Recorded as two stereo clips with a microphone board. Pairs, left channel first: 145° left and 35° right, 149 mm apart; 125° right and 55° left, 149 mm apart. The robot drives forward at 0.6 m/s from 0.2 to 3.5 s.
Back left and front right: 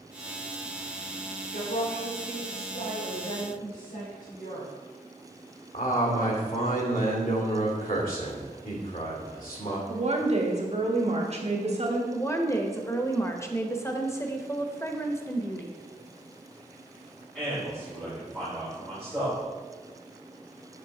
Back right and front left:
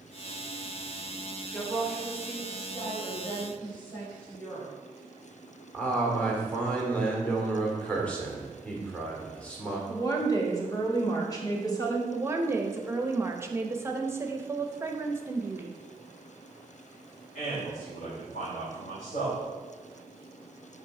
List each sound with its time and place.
1.5 s a woman speaking: 145° left, 3 m; by 4.7 s 155° left, 4 m
5.7 s a man speaking: 155° left, 2 m
9.9 s a woman speaking: 65° right, 1.5 m
12.1 s a woman speaking: 100° left, 0.7 m
17.4 s a man speaking: 125° right, 3 m